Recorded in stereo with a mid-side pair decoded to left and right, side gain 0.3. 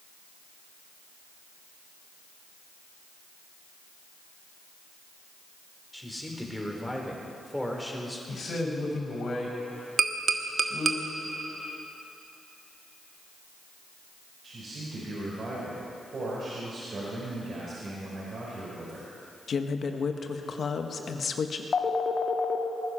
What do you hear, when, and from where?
5.9 s a man speaking: 5° left, 3.5 m
8.3 s a man speaking: 70° left, 5.5 m
10.0 s tapping: 60° right, 1.3 m
14.4 s a man speaking: 65° right, 5 m
19.5 s a woman speaking: 65° left, 1.2 m
21.7 s a phone ringing: 50° left, 1.6 m